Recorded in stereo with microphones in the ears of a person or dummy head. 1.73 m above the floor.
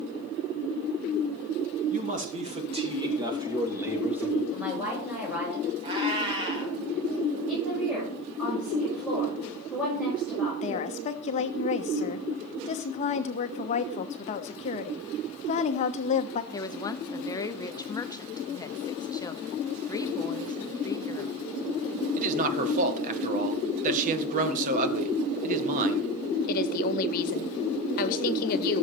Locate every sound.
1.9 s a man speaking: 40° right (ahead or behind), 3 m; by 4.4 s 5° right (ahead or behind), 3 m
4.5 s a woman speaking: 5° right (ahead or behind), 8.5 m
5.8 s a cat meowing: 25° right (ahead or behind), 5 m
7.5 s a woman speaking: 5° right (ahead or behind), 7.5 m
10.6 s a woman speaking: 35° left (ahead or behind), 1.1 m
16.5 s a woman speaking: 20° left (ahead or behind), 1.0 m
22.2 s a man speaking: 40° right (ahead or behind), 1.8 m
26.5 s a woman speaking: 50° left (ahead or behind), 1.6 m